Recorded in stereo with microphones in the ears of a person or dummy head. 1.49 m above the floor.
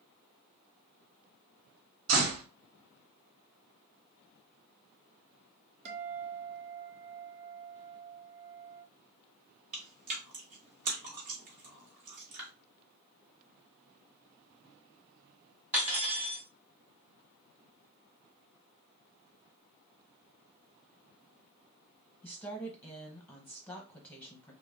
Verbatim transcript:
He started in on stock quotation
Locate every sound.
2.1 s a door slam: 75° right (ahead or behind), 1.1 m
5.8 s a guitar: 40° right (ahead or behind), 0.8 m
9.7 s chewing: 55° right (ahead or behind), 1.1 m
15.7 s cutlery clinking: 15° right (ahead or behind), 1.1 m
22.2 s a woman speaking: 10° left (ahead or behind), 1.0 m